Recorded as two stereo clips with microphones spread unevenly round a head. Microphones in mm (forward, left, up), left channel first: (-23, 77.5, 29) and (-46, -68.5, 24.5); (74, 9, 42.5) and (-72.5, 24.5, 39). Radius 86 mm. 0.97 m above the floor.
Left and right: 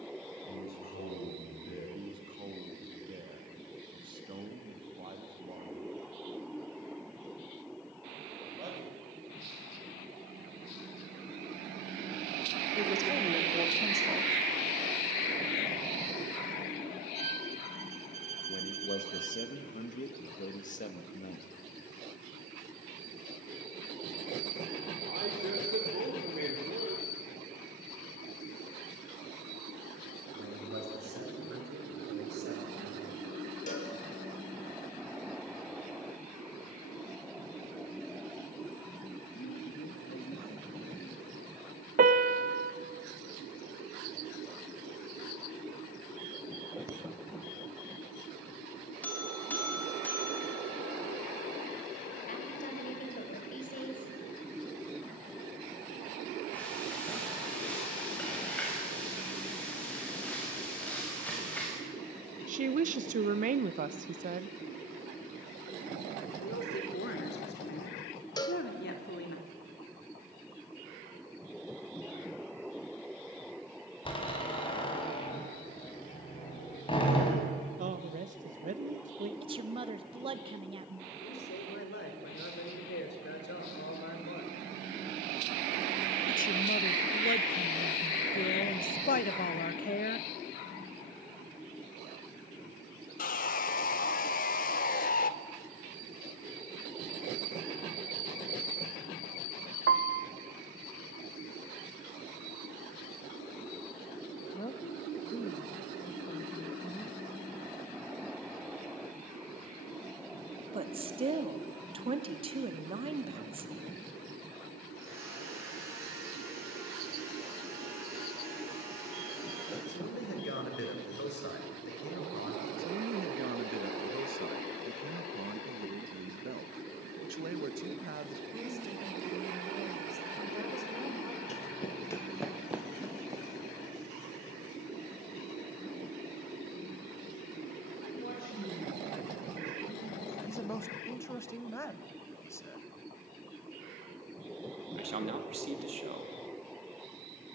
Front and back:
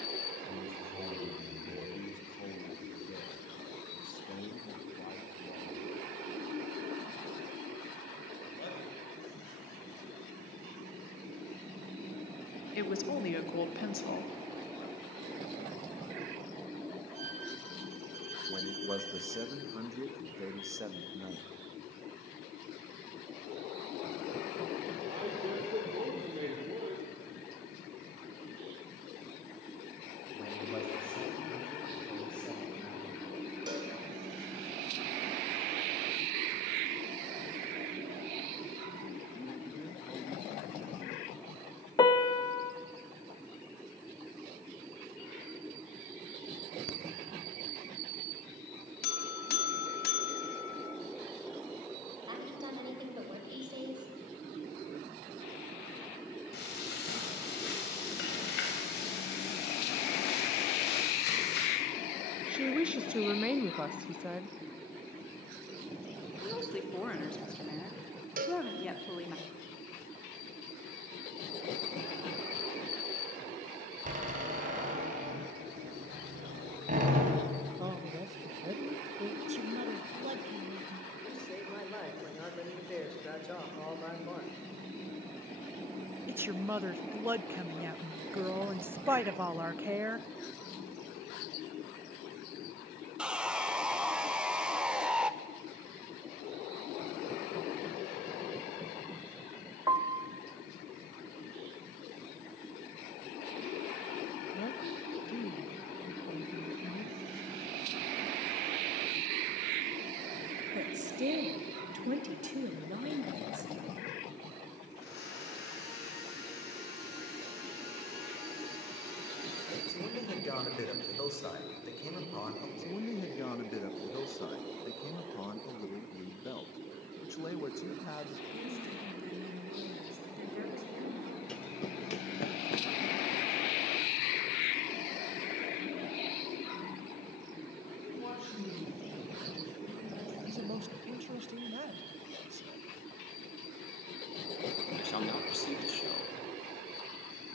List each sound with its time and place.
0.5 s a man speaking: 100° left, 7.5 m
1.9 s a man speaking: 40° right, 1.9 m
8.5 s a man speaking: 30° right, 5.5 m
12.8 s a woman speaking: 30° right, 1.9 m
17.1 s a violin: 140° right, 2.5 m
18.5 s a man speaking: 110° left, 1.9 m
25.0 s a man speaking: 125° right, 3.5 m
30.3 s a man speaking: 90° right, 6.5 m
33.7 s a cowbell: 115° left, 4.5 m
39.3 s a man speaking: 70° left, 1.9 m
42.0 s a piano: 65° right, 1.2 m
46.9 s breathing: 25° right, 1.3 m
49.0 s a buzzer: straight ahead, 2.5 m
52.3 s a woman speaking: 115° left, 5 m
56.5 s frying: straight ahead, 6 m
62.5 s a woman speaking: 105° right, 0.6 m
66.4 s a woman speaking: 80° left, 2.5 m
68.4 s a cowbell: 145° left, 1.4 m
74.0 s a door slam: 135° left, 5 m
77.8 s a man speaking: 120° right, 1.1 m
79.4 s a woman speaking: 150° right, 1.2 m
81.2 s a man speaking: 80° left, 4 m
86.3 s a woman speaking: 100° left, 0.7 m
93.2 s sawing: 90° left, 0.9 m
99.9 s a piano: 115° right, 1.1 m
104.5 s a woman speaking: 20° left, 1.3 m
110.7 s a woman speaking: 150° right, 2.5 m
114.9 s a blender: 20° right, 7.5 m
119.9 s a man speaking: 65° left, 4.5 m
122.8 s a man speaking: 75° right, 0.6 m
128.5 s a woman speaking: 165° right, 4.5 m
131.5 s running footsteps: 75° left, 1.2 m; by 134.3 s 35° right, 3.5 m
137.8 s a woman speaking: 45° left, 8.5 m
140.4 s a man speaking: 150° left, 1.3 m
144.9 s a man speaking: 50° right, 2 m